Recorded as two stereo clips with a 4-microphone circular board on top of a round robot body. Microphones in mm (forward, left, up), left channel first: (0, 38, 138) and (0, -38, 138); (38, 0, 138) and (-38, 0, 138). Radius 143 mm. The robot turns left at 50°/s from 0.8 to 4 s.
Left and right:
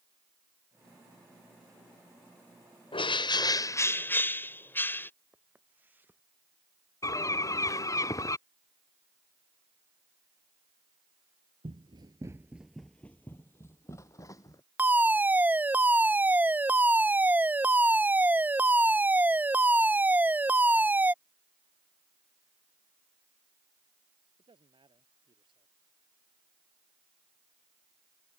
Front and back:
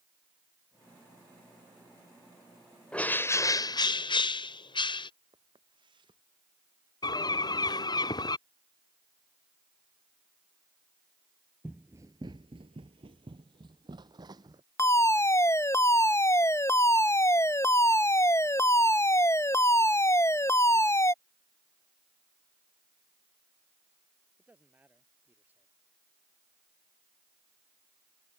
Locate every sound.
2.9 s a bird: 80° left; by 5.1 s 25° left
5.3 s footsteps: 160° right
7.0 s a bird: 40° left
11.6 s running footsteps: 105° right; by 14.6 s 140° left
14.8 s a fire alarm: 30° right
24.4 s a man speaking: 110° right